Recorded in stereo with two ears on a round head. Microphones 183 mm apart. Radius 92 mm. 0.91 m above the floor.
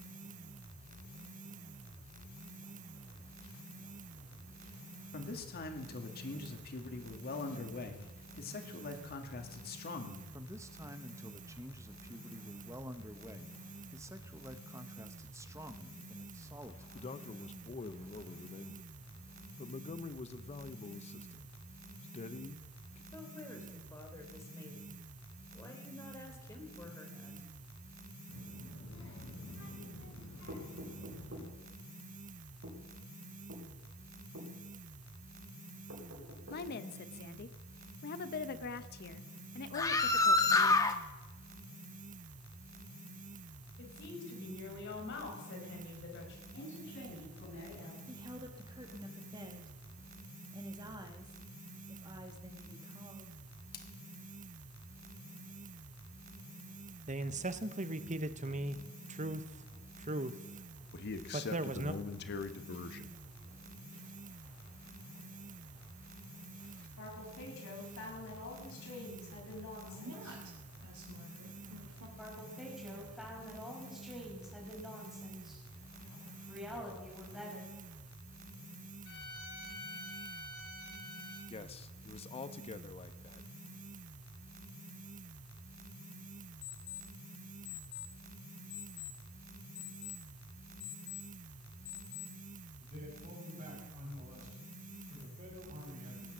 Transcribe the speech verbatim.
From this time until the changes of puberty were well underway, his sexual life contrasted strongly. From this time until the changes of puberty were well underway, his sexual life contrasted strongly in its solitude. The doctor was boiling over with anger, but Montgomery was a valuable assistant. Steady. So where is the father of Miss Maylie? Why do you not ask him for her hand? I'm in, said Sandy. We have a bit of a graft here, and it wasn't difficult to do. It seems to be nearly all mouth, said Henry the Dutch. He held up the curtain of the bed, and his eyes, if eyes then be called. They incessantly repeated to me, truth, truth. But he accepted but there was a no momentary diversion. Barble Pedro found that all his dreams had been nonsense. What? asked Margaret. Barble Pedro found that all his dreams had been nonsense. Reality were better. Yes, it was altogether like that. They had flown back unmolested, for the Federal Army had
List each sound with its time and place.
5.1 s a man speaking: 50° left (ahead or behind), 2 m
10.3 s a man speaking: 15° right (ahead or behind), 0.8 m
16.9 s a man speaking: 35° left (ahead or behind), 0.8 m
23.1 s a woman speaking: 15° left (ahead or behind), 2.5 m
28.3 s a child speaking: 70° left (ahead or behind), 8 m
30.5 s knocking: 65° right (ahead or behind), 3.5 m
36.5 s a woman speaking: 50° left (ahead or behind), 1.0 m
39.7 s a scream: 15° left (ahead or behind), 1.5 m
43.8 s a woman speaking: 60° left (ahead or behind), 4.5 m
46.5 s a woman speaking: 60° left (ahead or behind), 8.5 m
48.1 s a woman speaking: 20° right (ahead or behind), 1.8 m
53.7 s a splash: 45° left (ahead or behind), 1.9 m
57.1 s a man speaking: 35° right (ahead or behind), 0.7 m
60.9 s a man speaking: 55° left (ahead or behind), 1.2 m
67.0 s a woman speaking: 80° left, 6.5 m
69.8 s a woman speaking: 80° right, 2.5 m
72.2 s a woman speaking: centre (ahead or behind), 5.5 m
79.0 s a violin: 85° left, 6.5 m
81.5 s a man speaking: 30° left (ahead or behind), 0.9 m
86.6 s an alarm clock: 85° left, 4 m
92.8 s a man speaking: 40° right (ahead or behind), 6 m